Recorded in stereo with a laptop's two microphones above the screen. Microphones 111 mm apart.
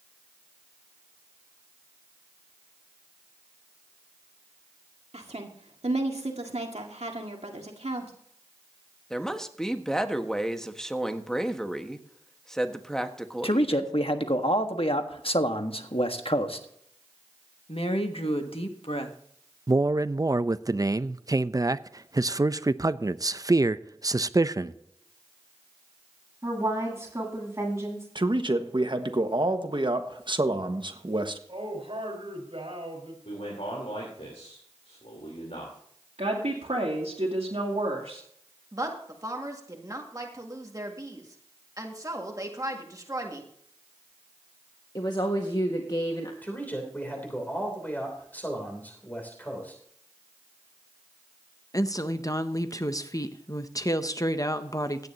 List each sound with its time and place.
5.1 s a woman speaking: 75° right (ahead or behind), 1.9 m
9.1 s a woman speaking: 5° left (ahead or behind), 1.3 m
13.4 s a man speaking: 60° left (ahead or behind), 1.4 m
17.7 s a woman speaking: 60° left (ahead or behind), 1.6 m
19.7 s a man speaking: 30° right (ahead or behind), 0.5 m
26.4 s a woman speaking: 25° right (ahead or behind), 9 m
28.1 s a man speaking: 45° right (ahead or behind), 1.3 m
31.5 s a man speaking: 55° right (ahead or behind), 4.5 m
33.2 s a man speaking: 75° left (ahead or behind), 3.5 m
36.2 s a woman speaking: 70° right (ahead or behind), 2.5 m
38.7 s a woman speaking: 30° right (ahead or behind), 1.8 m
45.0 s a woman speaking: 40° left (ahead or behind), 1.5 m
46.4 s a man speaking: 15° left (ahead or behind), 3 m
51.7 s a woman speaking: 30° left (ahead or behind), 0.5 m